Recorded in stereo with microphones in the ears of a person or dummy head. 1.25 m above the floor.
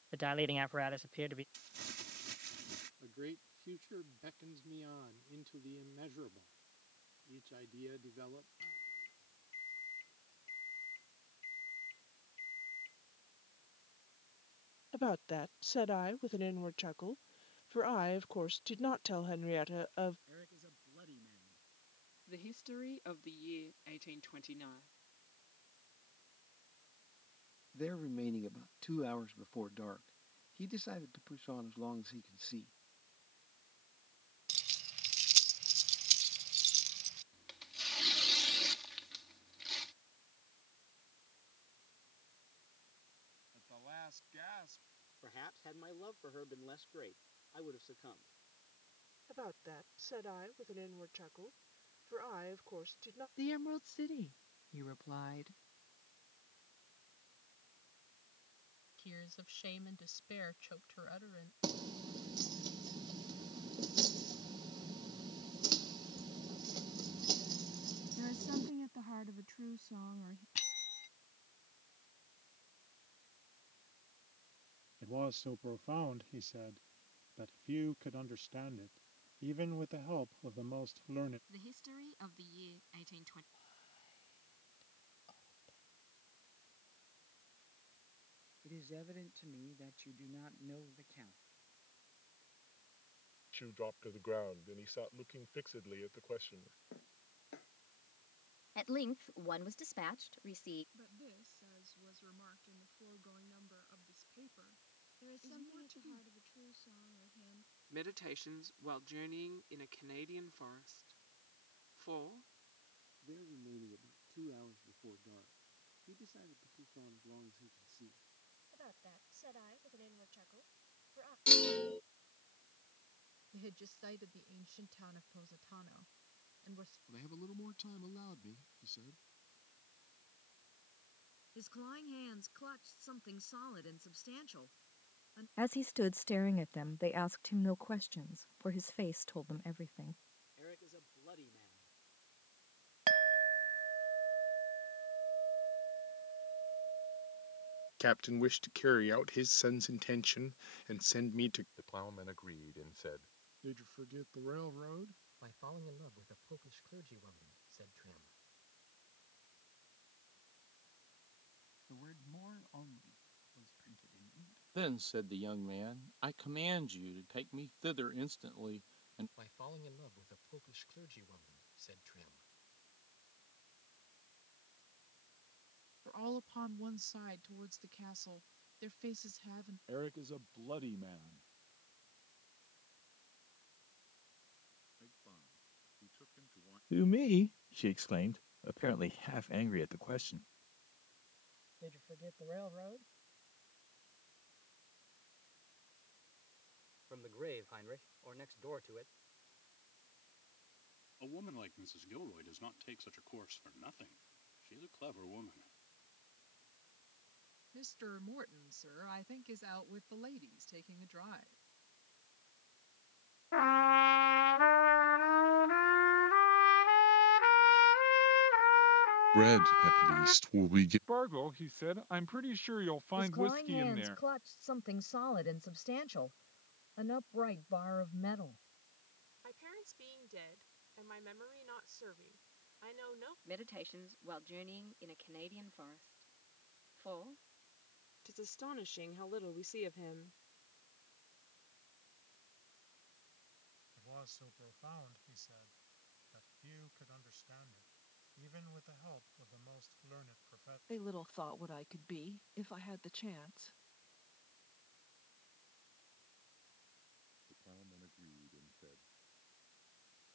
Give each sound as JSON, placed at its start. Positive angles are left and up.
{"t": 0.1, "sound": "a man speaking", "side_deg": -10}
{"t": 1.5, "sound": "crumpling", "side_deg": -60}
{"t": 3.0, "sound": "a man speaking", "side_deg": -55}
{"t": 8.6, "sound": "a microwave", "side_deg": 80}
{"t": 14.9, "sound": "a woman speaking", "side_deg": 30}
{"t": 20.3, "sound": "a man speaking", "side_deg": -85}
{"t": 22.3, "sound": "a woman speaking", "side_deg": 55}
{"t": 27.7, "sound": "a man speaking", "side_deg": 5}
{"t": 34.5, "sound": "keys jangling", "side_deg": -40}
{"t": 37.3, "sound": "tearing paper", "side_deg": 0}
{"t": 43.5, "sound": "a woman speaking", "side_deg": -50}
{"t": 45.2, "sound": "a man speaking", "side_deg": 25}
{"t": 49.3, "sound": "a woman speaking", "side_deg": -15}
{"t": 53.4, "sound": "a woman speaking", "side_deg": 65}
{"t": 59.0, "sound": "a woman speaking", "side_deg": 85}
{"t": 61.6, "sound": "keys jangling", "side_deg": -25}
{"t": 68.2, "sound": "a woman speaking", "side_deg": -50}
{"t": 70.5, "sound": "a bell", "side_deg": 45}
{"t": 75.0, "sound": "a man speaking", "side_deg": -40}
{"t": 81.5, "sound": "a woman speaking", "side_deg": -75}
{"t": 83.5, "sound": "whispering", "side_deg": 35}
{"t": 88.6, "sound": "a man speaking", "side_deg": -10}
{"t": 93.5, "sound": "a man speaking", "side_deg": 10}
{"t": 96.9, "sound": "dishes clattering", "side_deg": 65}
{"t": 98.8, "sound": "a woman speaking", "side_deg": 50}
{"t": 100.9, "sound": "a woman speaking", "side_deg": -60}
{"t": 105.2, "sound": "a woman speaking", "side_deg": 40}
{"t": 107.9, "sound": "a woman speaking", "side_deg": -80}
{"t": 113.2, "sound": "a man speaking", "side_deg": -60}
{"t": 118.7, "sound": "a woman speaking", "side_deg": -50}
{"t": 121.5, "sound": "a clunk", "side_deg": 10}
{"t": 123.5, "sound": "a woman speaking", "side_deg": -85}
{"t": 127.1, "sound": "a man speaking", "side_deg": 40}
{"t": 131.6, "sound": "a woman speaking", "side_deg": 90}
{"t": 135.6, "sound": "a woman speaking", "side_deg": 10}
{"t": 140.6, "sound": "a man speaking", "side_deg": 65}
{"t": 143.1, "sound": "a clink", "side_deg": -40}
{"t": 148.0, "sound": "a man speaking", "side_deg": 70}
{"t": 151.8, "sound": "a man speaking", "side_deg": 20}
{"t": 153.6, "sound": "a man speaking", "side_deg": -90}
{"t": 155.4, "sound": "a man speaking", "side_deg": -85}
{"t": 161.9, "sound": "a man speaking", "side_deg": 60}
{"t": 164.8, "sound": "a man speaking", "side_deg": -35}
{"t": 169.4, "sound": "a man speaking", "side_deg": 65}
{"t": 176.1, "sound": "a woman speaking", "side_deg": -75}
{"t": 179.9, "sound": "a man speaking", "side_deg": -30}
{"t": 185.0, "sound": "a man speaking", "side_deg": 10}
{"t": 186.9, "sound": "a man speaking", "side_deg": 40}
{"t": 191.8, "sound": "a man speaking", "side_deg": -10}
{"t": 197.1, "sound": "a man speaking", "side_deg": -15}
{"t": 201.2, "sound": "a man speaking", "side_deg": 45}
{"t": 207.7, "sound": "a woman speaking", "side_deg": -80}
{"t": 213.5, "sound": "a trumpet", "side_deg": 55}
{"t": 219.3, "sound": "a man speaking", "side_deg": -55}
{"t": 221.1, "sound": "a man speaking", "side_deg": -10}
{"t": 223.2, "sound": "a woman speaking", "side_deg": 65}
{"t": 229.4, "sound": "a woman speaking", "side_deg": -75}
{"t": 233.4, "sound": "a woman speaking", "side_deg": -10}
{"t": 238.2, "sound": "a woman speaking", "side_deg": 50}
{"t": 244.0, "sound": "a man speaking", "side_deg": -80}
{"t": 250.9, "sound": "a woman speaking", "side_deg": 5}
{"t": 257.5, "sound": "a man speaking", "side_deg": -25}